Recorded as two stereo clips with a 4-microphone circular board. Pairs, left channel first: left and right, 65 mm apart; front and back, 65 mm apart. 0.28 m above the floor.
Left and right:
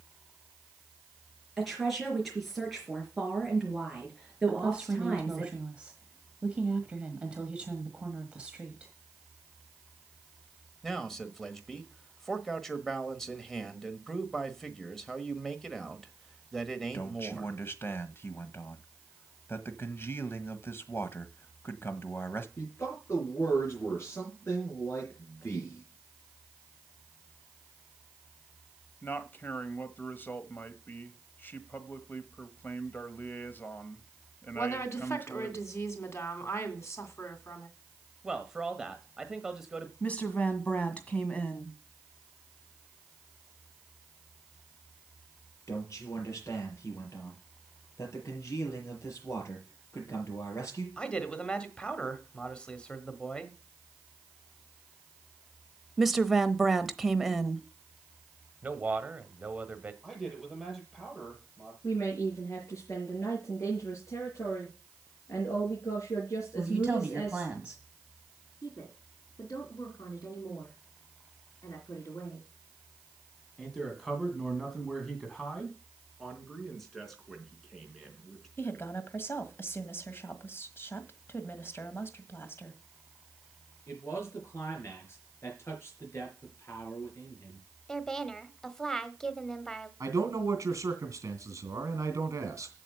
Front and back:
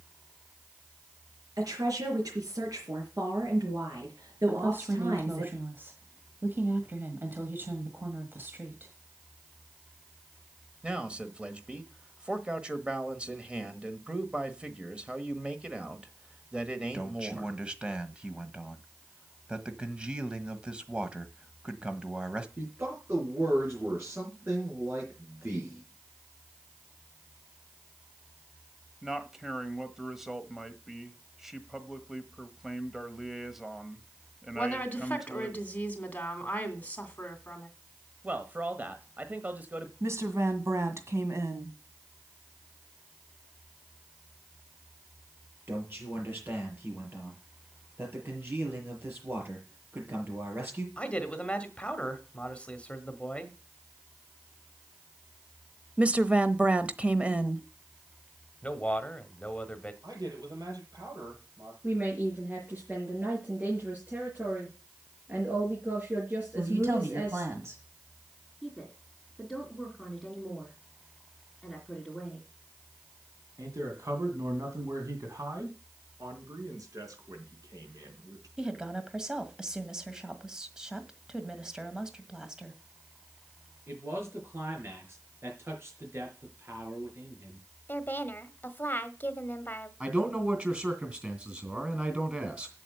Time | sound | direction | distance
1.6 | a woman speaking | straight behind | 4 m
4.5 | a woman speaking | 155° right | 1.5 m
10.8 | a man speaking | 160° left | 1.3 m
16.9 | a man speaking | 115° left | 1.3 m
22.6 | a man speaking | 135° left | 5 m
29.0 | a man speaking | 100° left | 1.3 m
34.5 | a woman speaking | 60° left | 2.5 m
38.2 | a man speaking | 165° right | 1.1 m
40.0 | a woman speaking | 155° left | 1.7 m
45.7 | a man speaking | 130° left | 5.5 m
51.0 | a man speaking | 40° left | 1.5 m
56.0 | a woman speaking | 175° right | 0.9 m
58.6 | a man speaking | 50° right | 1.1 m
60.0 | a man speaking | straight behind | 7 m
61.8 | a woman speaking | 120° left | 5.5 m
66.5 | a woman speaking | 160° right | 1.8 m
68.6 | a woman speaking | 90° left | 4 m
73.6 | a man speaking | 175° left | 2.5 m
76.2 | a man speaking | 175° left | 4 m
78.6 | a woman speaking | 105° left | 1.8 m
83.9 | a man speaking | 135° left | 5 m
87.9 | a woman speaking | 20° left | 1.1 m
90.0 | a man speaking | 115° right | 2.5 m